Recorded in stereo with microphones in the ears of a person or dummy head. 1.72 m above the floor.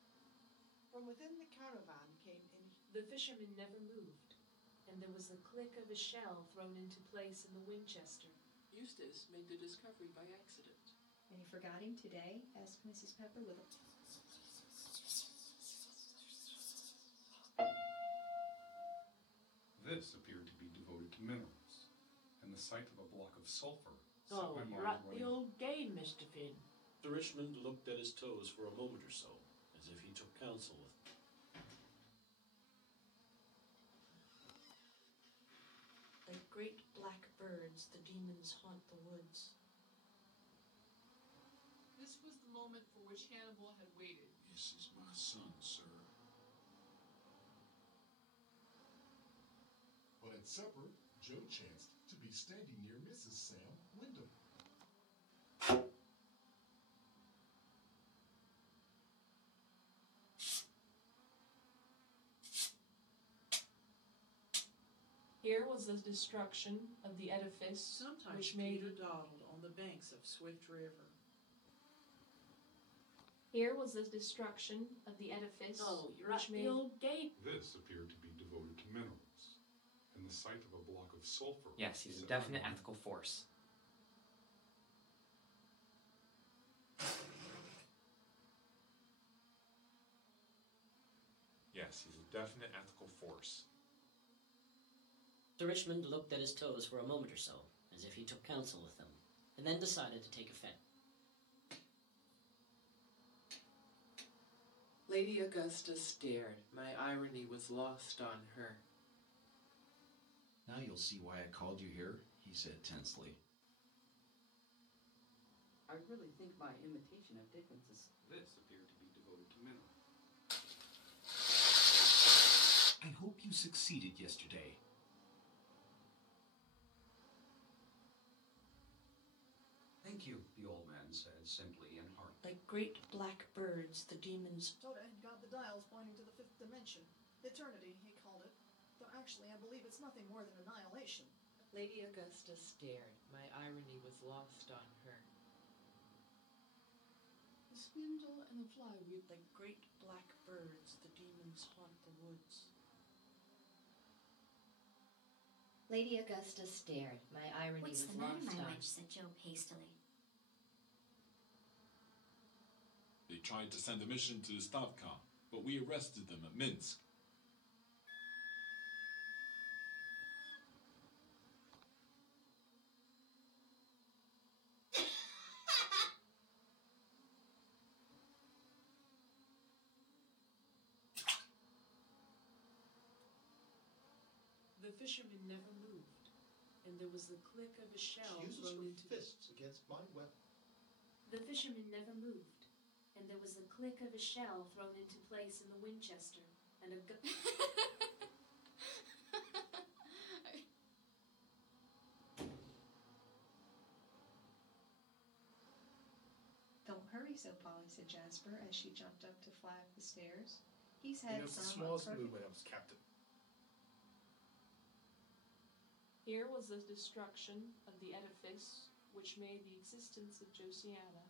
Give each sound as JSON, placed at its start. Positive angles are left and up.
{"t": 0.9, "sound": "a woman speaking", "side_deg": -10, "distance_m": 0.9}
{"t": 2.9, "sound": "a woman speaking", "side_deg": -25, "distance_m": 1.0}
{"t": 8.7, "sound": "a woman speaking", "side_deg": 55, "distance_m": 0.8}
{"t": 11.3, "sound": "a woman speaking", "side_deg": 45, "distance_m": 0.8}
{"t": 13.7, "sound": "whispering", "side_deg": 75, "distance_m": 0.8}
{"t": 17.6, "sound": "a piano", "side_deg": 0, "distance_m": 0.9}
{"t": 19.8, "sound": "a man speaking", "side_deg": 60, "distance_m": 1.0}
{"t": 24.3, "sound": "a woman speaking", "side_deg": 10, "distance_m": 0.5}
{"t": 27.0, "sound": "a man speaking", "side_deg": -55, "distance_m": 1.0}
{"t": 31.1, "sound": "a rattle", "side_deg": 35, "distance_m": 0.8}
{"t": 36.3, "sound": "a woman speaking", "side_deg": 15, "distance_m": 1.0}
{"t": 42.0, "sound": "a woman speaking", "side_deg": -50, "distance_m": 1.5}
{"t": 44.4, "sound": "a man speaking", "side_deg": -60, "distance_m": 1.2}
{"t": 50.2, "sound": "a man speaking", "side_deg": 30, "distance_m": 1.4}
{"t": 55.6, "sound": "a thud", "side_deg": -15, "distance_m": 1.7}
{"t": 60.4, "sound": "tearing paper", "side_deg": -20, "distance_m": 1.1}
{"t": 65.4, "sound": "a woman speaking", "side_deg": -35, "distance_m": 0.9}
{"t": 67.9, "sound": "a woman speaking", "side_deg": -50, "distance_m": 1.1}
{"t": 73.5, "sound": "a woman speaking", "side_deg": 15, "distance_m": 0.7}
{"t": 75.8, "sound": "a woman speaking", "side_deg": 60, "distance_m": 0.8}
{"t": 77.4, "sound": "a man speaking", "side_deg": -45, "distance_m": 1.3}
{"t": 81.8, "sound": "a man speaking", "side_deg": 0, "distance_m": 0.6}
{"t": 87.0, "sound": "a drawer", "side_deg": -40, "distance_m": 1.8}
{"t": 91.7, "sound": "a man speaking", "side_deg": 5, "distance_m": 0.7}
{"t": 95.6, "sound": "a man speaking", "side_deg": -55, "distance_m": 0.7}
{"t": 101.7, "sound": "chopping", "side_deg": -20, "distance_m": 0.8}
{"t": 105.1, "sound": "a woman speaking", "side_deg": 65, "distance_m": 0.7}
{"t": 110.7, "sound": "a man speaking", "side_deg": -65, "distance_m": 1.3}
{"t": 115.9, "sound": "a man speaking", "side_deg": 25, "distance_m": 1.0}
{"t": 118.2, "sound": "a man speaking", "side_deg": 30, "distance_m": 0.6}
{"t": 120.5, "sound": "crumpling", "side_deg": 45, "distance_m": 0.7}
{"t": 123.0, "sound": "a man speaking", "side_deg": 60, "distance_m": 1.0}
{"t": 126.6, "sound": "footsteps", "side_deg": -25, "distance_m": 1.9}
{"t": 130.0, "sound": "a man speaking", "side_deg": -40, "distance_m": 1.6}
{"t": 132.4, "sound": "a woman speaking", "side_deg": 30, "distance_m": 0.6}
{"t": 134.8, "sound": "a woman speaking", "side_deg": 10, "distance_m": 0.5}
{"t": 141.7, "sound": "a woman speaking", "side_deg": -20, "distance_m": 0.6}
{"t": 147.7, "sound": "a woman speaking", "side_deg": 40, "distance_m": 0.6}
{"t": 149.3, "sound": "a woman speaking", "side_deg": -25, "distance_m": 0.6}
{"t": 155.9, "sound": "a woman speaking", "side_deg": -45, "distance_m": 0.8}
{"t": 157.8, "sound": "a woman speaking", "side_deg": -45, "distance_m": 0.8}
{"t": 163.3, "sound": "a man speaking", "side_deg": 40, "distance_m": 0.5}
{"t": 168.1, "sound": "a flute", "side_deg": 40, "distance_m": 0.5}
{"t": 174.9, "sound": "laughter", "side_deg": -45, "distance_m": 0.8}
{"t": 181.2, "sound": "a splash", "side_deg": 0, "distance_m": 1.2}
{"t": 184.8, "sound": "a woman speaking", "side_deg": -75, "distance_m": 1.2}
{"t": 188.2, "sound": "a man speaking", "side_deg": -75, "distance_m": 1.1}
{"t": 191.3, "sound": "a woman speaking", "side_deg": 35, "distance_m": 1.1}
{"t": 197.2, "sound": "laughter", "side_deg": -65, "distance_m": 0.7}
{"t": 202.4, "sound": "a squeak", "side_deg": -5, "distance_m": 0.6}
{"t": 206.8, "sound": "a woman speaking", "side_deg": 10, "distance_m": 0.8}
{"t": 211.3, "sound": "a man speaking", "side_deg": -40, "distance_m": 1.1}
{"t": 216.3, "sound": "a woman speaking", "side_deg": 25, "distance_m": 0.6}